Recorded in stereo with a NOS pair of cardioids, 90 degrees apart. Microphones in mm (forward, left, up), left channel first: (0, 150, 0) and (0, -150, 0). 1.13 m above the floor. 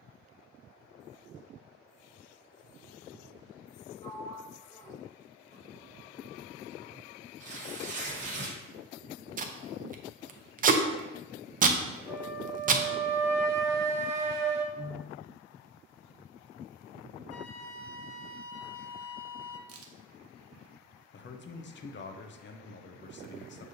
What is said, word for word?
The herdsman's two daughters and the mother were sitting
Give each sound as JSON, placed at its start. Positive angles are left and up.
{"t": 4.0, "sound": "a sliding door", "azimuth_deg": 20, "distance_m": 1.2}
{"t": 7.4, "sound": "tearing paper", "azimuth_deg": -25, "distance_m": 1.3}
{"t": 9.4, "sound": "tape being pulled", "azimuth_deg": -30, "distance_m": 0.5}
{"t": 12.1, "sound": "a flute", "azimuth_deg": -10, "distance_m": 1.4}
{"t": 14.8, "sound": "a piano", "azimuth_deg": 30, "distance_m": 1.2}
{"t": 17.3, "sound": "a flute", "azimuth_deg": 55, "distance_m": 0.6}
{"t": 19.7, "sound": "a crack", "azimuth_deg": -55, "distance_m": 0.8}
{"t": 21.1, "sound": "a man speaking", "azimuth_deg": 40, "distance_m": 0.6}